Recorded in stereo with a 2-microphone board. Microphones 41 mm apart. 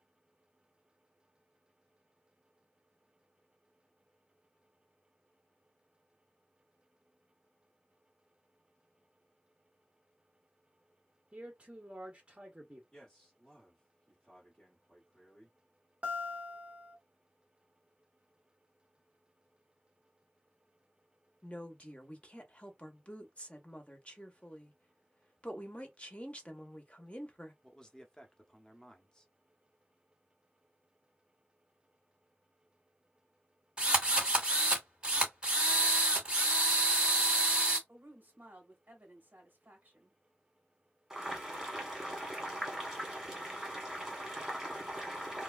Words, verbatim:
Here, two large tiger beetles. Yes, love, he thought again quite clearly. No, dear, we can't help our boots, said Mother cheerfully. But we might change them when we come in for it. What was the effect upon their minds? Orun smiled with evident satisfaction.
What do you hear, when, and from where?
11.3 s a man speaking: 30° right (ahead or behind), 0.9 m
12.9 s a man speaking: 10° left (ahead or behind), 1.3 m
16.0 s a guitar: 35° right (ahead or behind), 1.0 m
21.4 s a woman speaking: 35° left (ahead or behind), 0.8 m
27.6 s a man speaking: 20° left (ahead or behind), 0.6 m
33.8 s a drill: 20° right (ahead or behind), 2 m
37.9 s a woman speaking: 50° right (ahead or behind), 1.6 m
41.1 s boiling: 10° right (ahead or behind), 1.3 m